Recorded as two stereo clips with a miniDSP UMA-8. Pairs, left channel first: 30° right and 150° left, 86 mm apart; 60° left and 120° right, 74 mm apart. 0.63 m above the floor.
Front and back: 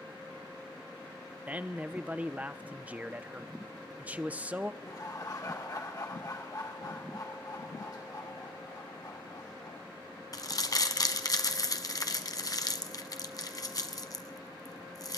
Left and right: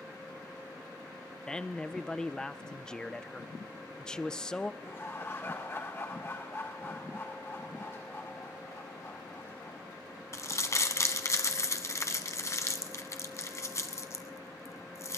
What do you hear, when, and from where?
1.5 s a man speaking: 120° left, 0.6 m
4.8 s laughter: 10° left, 1.4 m
10.3 s crumpling: 15° left, 1.2 m